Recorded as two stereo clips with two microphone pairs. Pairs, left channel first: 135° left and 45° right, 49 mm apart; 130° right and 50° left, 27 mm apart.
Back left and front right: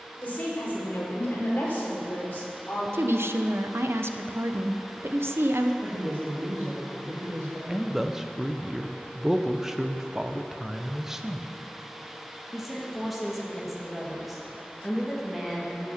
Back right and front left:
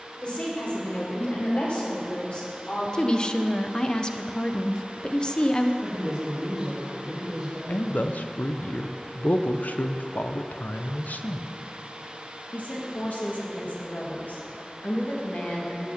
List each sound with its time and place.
0.2 s a woman speaking: 170° right, 4.5 m
2.9 s a woman speaking: 75° right, 0.8 m
5.8 s a woman speaking: 25° right, 2.5 m
7.7 s a man speaking: 125° right, 0.8 m
12.5 s a woman speaking: 135° right, 2 m